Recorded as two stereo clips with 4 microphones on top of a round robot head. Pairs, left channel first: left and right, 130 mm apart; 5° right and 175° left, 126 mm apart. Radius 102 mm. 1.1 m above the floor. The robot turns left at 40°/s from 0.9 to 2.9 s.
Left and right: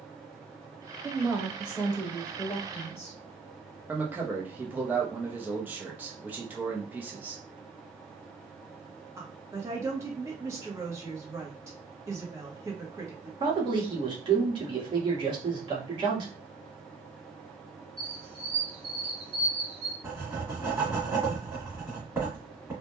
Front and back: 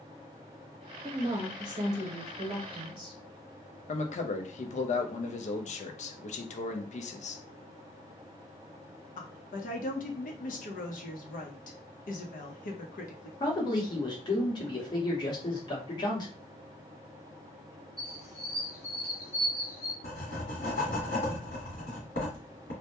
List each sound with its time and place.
1.0 s a woman speaking: 155° right, 0.9 m; by 3.1 s 130° left, 0.9 m
3.9 s a man speaking: 15° right, 0.5 m
9.2 s a woman speaking: 20° right, 0.7 m
13.4 s a man speaking: 50° right, 1.0 m
18.0 s a squeak: 40° right, 1.4 m
20.0 s writing: 15° right, 1.4 m